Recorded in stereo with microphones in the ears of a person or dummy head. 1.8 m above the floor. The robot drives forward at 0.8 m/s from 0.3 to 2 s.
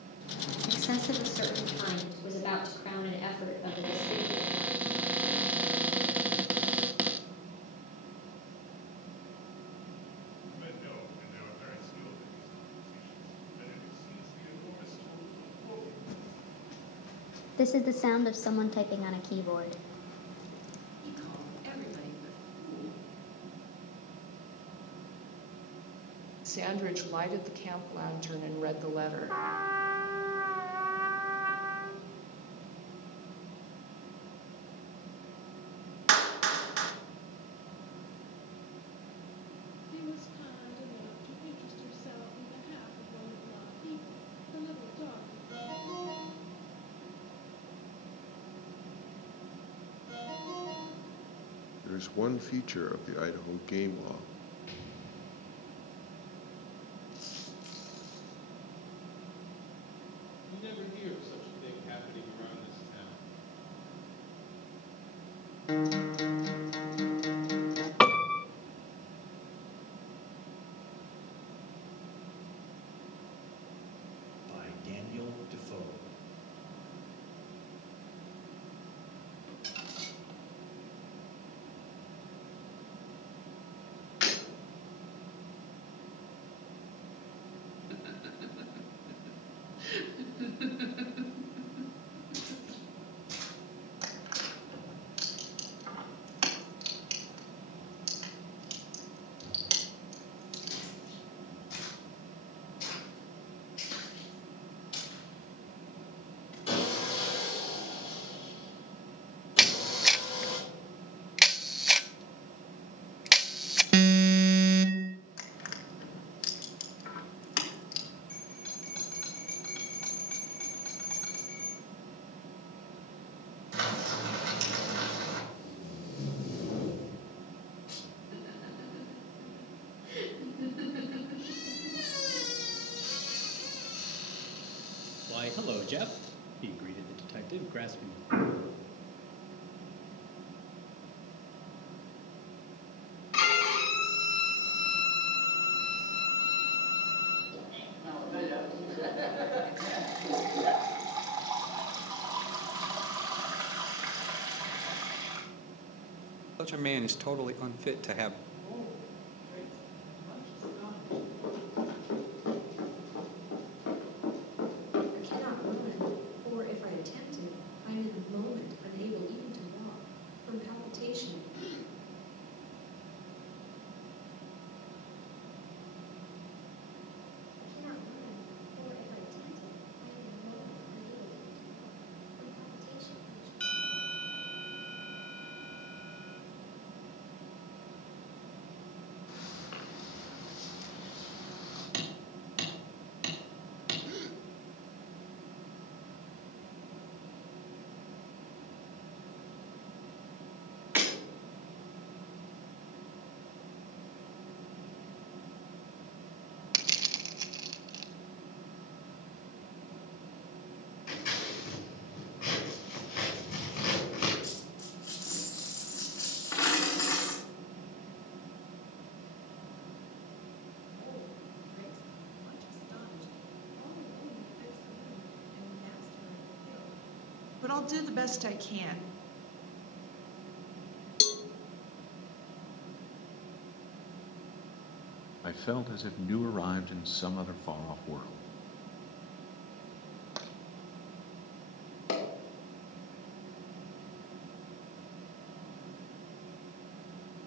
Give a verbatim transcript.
Excess of a certain kind was about to crown an effort of the disabled. This is the sound of someone typing on a keyboard. He called everybody a fool. Sandridge lighted the camp lantern and read the letter. He was kind enough to interest himself in behalf of one of my people, the little dog. There is one feature of the Idaho game law. You never hear of such a thing happening around this town. By Daniel Defoe. Why, hello, Jeff, he greeted the detective, grasping his... Such a man is totally unfit to have... Oh, great, and much astonished. I cannot run, or if I attempted, I am in a moment unable even to walk, from palpitation. I cannot run, or if I attempted, I am in a moment unable even to walk, from palpitation which... But I'll do the best I can. I felt as if new arrived in some other far-off world.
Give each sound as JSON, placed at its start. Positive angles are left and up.
{"t": 0.7, "sound": "a woman speaking", "side_deg": 65, "distance_m": 1.5}
{"t": 3.7, "sound": "a cupboard door", "side_deg": -10, "distance_m": 0.7}
{"t": 10.5, "sound": "a man speaking", "side_deg": 50, "distance_m": 8.5}
{"t": 16.1, "sound": "typing on a keyboard", "side_deg": 65, "distance_m": 0.7}
{"t": 21.0, "sound": "a woman speaking", "side_deg": -70, "distance_m": 6.0}
{"t": 26.4, "sound": "a woman speaking", "side_deg": -45, "distance_m": 1.2}
{"t": 29.3, "sound": "a trumpet", "side_deg": -15, "distance_m": 0.9}
{"t": 36.1, "sound": "a clap", "side_deg": -70, "distance_m": 1.8}
{"t": 39.9, "sound": "a woman speaking", "side_deg": 35, "distance_m": 1.6}
{"t": 45.5, "sound": "a ringtone", "side_deg": -20, "distance_m": 5.5}
{"t": 51.8, "sound": "a man speaking", "side_deg": 80, "distance_m": 0.7}
{"t": 54.7, "sound": "an explosion", "side_deg": 15, "distance_m": 2.5}
{"t": 57.1, "sound": "a dropped coin", "side_deg": 45, "distance_m": 5.5}
{"t": 60.5, "sound": "a man speaking", "side_deg": 50, "distance_m": 2.5}
{"t": 65.7, "sound": "a guitar", "side_deg": 25, "distance_m": 1.6}
{"t": 68.0, "sound": "a piano", "side_deg": 5, "distance_m": 0.8}
{"t": 74.5, "sound": "a man speaking", "side_deg": -50, "distance_m": 2.5}
{"t": 79.5, "sound": "crumpling", "side_deg": -35, "distance_m": 2.5}
{"t": 84.2, "sound": "breaking glass", "side_deg": 70, "distance_m": 4.5}
{"t": 87.9, "sound": "laughter", "side_deg": -65, "distance_m": 4.5}
{"t": 92.3, "sound": "footsteps", "side_deg": -65, "distance_m": 5.0}
{"t": 94.0, "sound": "crushing", "side_deg": -30, "distance_m": 2.0}
{"t": 100.7, "sound": "footsteps", "side_deg": 65, "distance_m": 6.5}
{"t": 106.7, "sound": "sawing", "side_deg": 35, "distance_m": 5.0}
{"t": 109.6, "sound": "a camera shutter", "side_deg": 0, "distance_m": 0.6}
{"t": 113.9, "sound": "an alarm", "side_deg": -55, "distance_m": 0.6}
{"t": 115.4, "sound": "crushing", "side_deg": 55, "distance_m": 1.8}
{"t": 118.3, "sound": "a bell", "side_deg": 10, "distance_m": 5.0}
{"t": 123.7, "sound": "frying", "side_deg": -60, "distance_m": 5.5}
{"t": 125.5, "sound": "tape being pulled", "side_deg": 50, "distance_m": 4.5}
{"t": 128.3, "sound": "laughter", "side_deg": -55, "distance_m": 3.0}
{"t": 131.4, "sound": "a squeak", "side_deg": 75, "distance_m": 8.5}
{"t": 135.3, "sound": "a man speaking", "side_deg": -50, "distance_m": 0.9}
{"t": 138.3, "sound": "an explosion", "side_deg": -60, "distance_m": 2.5}
{"t": 143.3, "sound": "a violin", "side_deg": 65, "distance_m": 2.0}
{"t": 147.5, "sound": "laughter", "side_deg": -25, "distance_m": 6.0}
{"t": 149.8, "sound": "a running tap", "side_deg": -20, "distance_m": 1.5}
{"t": 156.6, "sound": "a man speaking", "side_deg": -35, "distance_m": 0.5}
{"t": 158.5, "sound": "a woman speaking", "side_deg": -15, "distance_m": 4.5}
{"t": 160.6, "sound": "running footsteps", "side_deg": 70, "distance_m": 8.5}
{"t": 165.1, "sound": "a woman speaking", "side_deg": -85, "distance_m": 7.5}
{"t": 171.5, "sound": "a gasp", "side_deg": 40, "distance_m": 5.5}
{"t": 177.6, "sound": "a woman speaking", "side_deg": -75, "distance_m": 7.5}
{"t": 183.6, "sound": "a bell", "side_deg": 5, "distance_m": 2.0}
{"t": 189.3, "sound": "footsteps", "side_deg": 60, "distance_m": 4.5}
{"t": 191.9, "sound": "hammering", "side_deg": -55, "distance_m": 3.0}
{"t": 194.1, "sound": "a gasp", "side_deg": -60, "distance_m": 1.1}
{"t": 200.9, "sound": "breaking glass", "side_deg": -10, "distance_m": 3.5}
{"t": 206.7, "sound": "crushing", "side_deg": -25, "distance_m": 1.0}
{"t": 211.1, "sound": "scissors", "side_deg": 50, "distance_m": 8.0}
{"t": 214.4, "sound": "a dropped coin", "side_deg": 20, "distance_m": 3.5}
{"t": 220.8, "sound": "a woman speaking", "side_deg": -75, "distance_m": 5.5}
{"t": 227.6, "sound": "a woman speaking", "side_deg": -70, "distance_m": 1.4}
{"t": 231.2, "sound": "a cowbell", "side_deg": 60, "distance_m": 0.8}
{"t": 235.4, "sound": "a man speaking", "side_deg": 25, "distance_m": 0.7}
{"t": 240.4, "sound": "tapping", "side_deg": -15, "distance_m": 0.8}
{"t": 242.1, "sound": "a pop", "side_deg": 60, "distance_m": 2.5}